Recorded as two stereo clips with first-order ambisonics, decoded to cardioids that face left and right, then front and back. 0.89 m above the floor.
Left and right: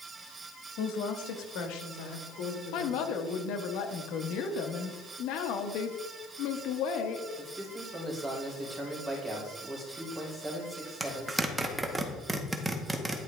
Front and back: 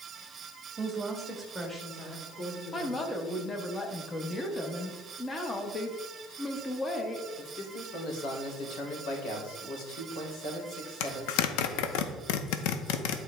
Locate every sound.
0.8 s a woman speaking: 110° left, 1.1 m; by 3.5 s 60° left, 3 m
2.7 s a woman speaking: 70° left, 0.9 m
7.4 s a man speaking: 15° right, 2.5 m
11.0 s a zipper: 10° right, 0.7 m